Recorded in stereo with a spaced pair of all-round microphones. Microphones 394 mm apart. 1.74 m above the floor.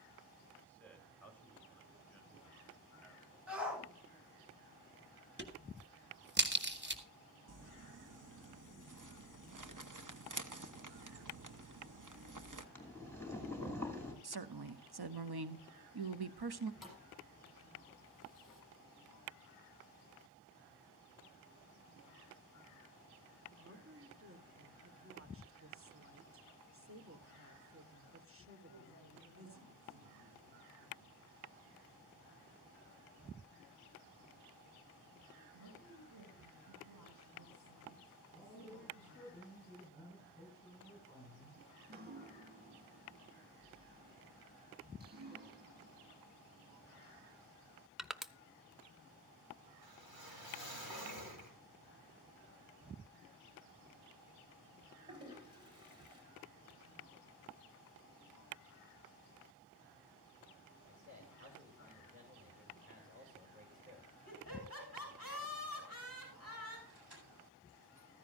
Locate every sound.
0.6 s a man speaking: 5° left (ahead or behind), 3 m
3.5 s a shout: centre (ahead or behind), 4 m
5.4 s a crack: 25° right (ahead or behind), 1.4 m
7.5 s crumpling: 50° right (ahead or behind), 0.9 m
12.8 s boiling: 5° left (ahead or behind), 2.5 m
14.2 s a woman speaking: 70° right (ahead or behind), 0.7 m
16.8 s a thud: centre (ahead or behind), 6 m
23.6 s a woman speaking: 35° right (ahead or behind), 1.5 m
28.6 s a man speaking: 70° right (ahead or behind), 6.5 m
35.5 s a woman speaking: 75° right (ahead or behind), 6.5 m
38.3 s a man speaking: 5° left (ahead or behind), 6 m
41.8 s dripping: 25° right (ahead or behind), 1.3 m
48.0 s crushing: centre (ahead or behind), 0.5 m
49.8 s a whoosh: 65° right (ahead or behind), 5 m
55.1 s a toilet flushing: 10° right (ahead or behind), 4 m
60.9 s a man speaking: 35° right (ahead or behind), 3 m
64.2 s laughter: 75° right (ahead or behind), 7.5 m
66.9 s keys jangling: 80° right, 8.5 m